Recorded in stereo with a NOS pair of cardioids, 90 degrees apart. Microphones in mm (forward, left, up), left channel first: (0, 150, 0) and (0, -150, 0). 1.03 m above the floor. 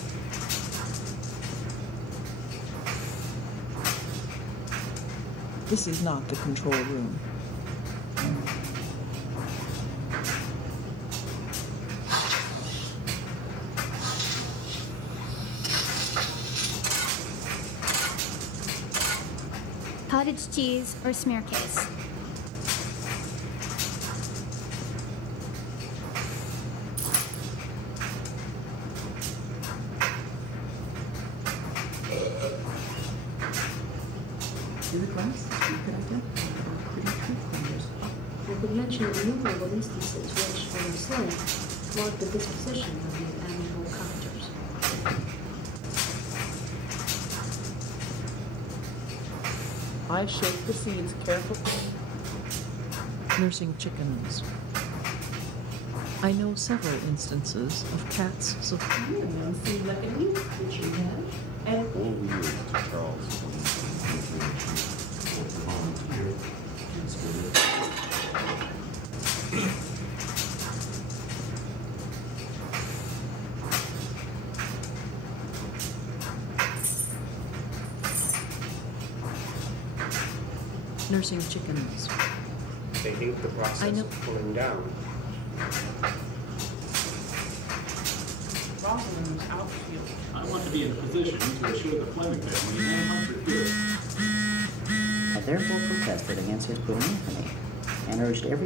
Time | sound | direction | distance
5.7 | a woman speaking | 20° left | 0.9 m
8.2 | a microwave | 20° right | 6 m
12.1 | breathing | 55° right | 7 m
16.8 | a camera shutter | 60° right | 7.5 m
20.1 | a woman speaking | 50° left | 0.5 m
27.0 | a dropped coin | 45° right | 2 m
32.1 | a bird | 70° right | 5.5 m
34.9 | a woman speaking | 45° right | 1.7 m
38.5 | a woman speaking | 5° left | 5 m
44.9 | a thud | 60° right | 7 m
50.1 | a woman speaking | 15° left | 1.2 m
51.6 | a snare drum | 55° right | 6 m
53.4 | a woman speaking | 60° right | 0.7 m
59.0 | a woman speaking | 55° right | 4 m
61.9 | a man speaking | 15° right | 1.7 m
63.8 | a man speaking | 70° right | 7 m
67.5 | breaking glass | 65° right | 2.0 m
69.5 | throat clearing | 20° right | 2.5 m
76.8 | keys jangling | 5° right | 4.5 m
81.1 | a woman speaking | 55° left | 1.1 m
83.0 | a man speaking | 25° right | 3 m
88.8 | a woman speaking | 40° right | 2.5 m
90.3 | a man speaking | 55° right | 8 m
92.6 | a phone buzzing | 5° right | 2 m
95.3 | a man speaking | 10° right | 2 m